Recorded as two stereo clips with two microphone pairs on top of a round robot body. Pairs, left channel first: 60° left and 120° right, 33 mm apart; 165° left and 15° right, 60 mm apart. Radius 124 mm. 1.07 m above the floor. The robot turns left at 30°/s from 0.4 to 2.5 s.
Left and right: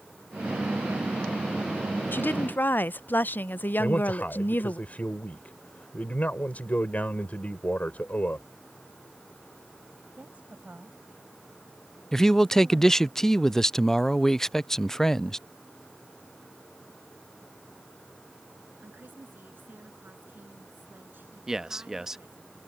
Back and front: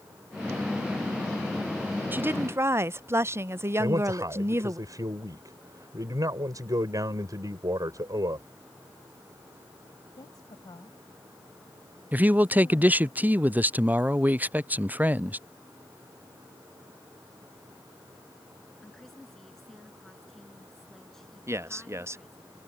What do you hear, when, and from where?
2.1 s a woman speaking: 45° left; by 4.8 s 35° left
3.8 s a man speaking: 10° left
10.2 s a woman speaking: 175° right
12.1 s a man speaking: 15° right
18.8 s a woman speaking: 110° right
21.5 s a man speaking: 50° right